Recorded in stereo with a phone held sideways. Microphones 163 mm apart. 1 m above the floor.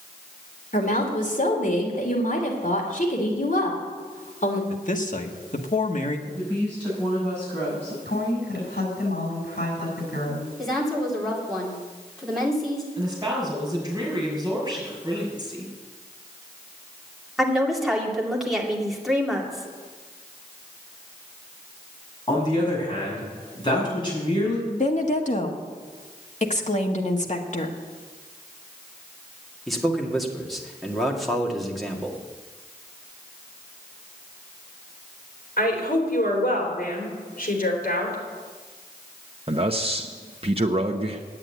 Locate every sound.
0.7 s a woman speaking: 55° left (ahead or behind), 2.5 m
4.7 s a man speaking: 50° left (ahead or behind), 1.4 m
6.3 s a woman speaking: 15° left (ahead or behind), 7.5 m
8.1 s a woman speaking: 75° left (ahead or behind), 7 m
10.6 s a woman speaking: centre (ahead or behind), 3 m
13.0 s a woman speaking: 25° right (ahead or behind), 6.5 m
17.4 s a woman speaking: centre (ahead or behind), 2.5 m
22.3 s a man speaking: 30° left (ahead or behind), 6.5 m
24.7 s a woman speaking: 45° left (ahead or behind), 1.6 m
29.7 s a man speaking: centre (ahead or behind), 2 m
35.6 s a woman speaking: 65° left (ahead or behind), 4 m
39.5 s a man speaking: 35° right (ahead or behind), 0.7 m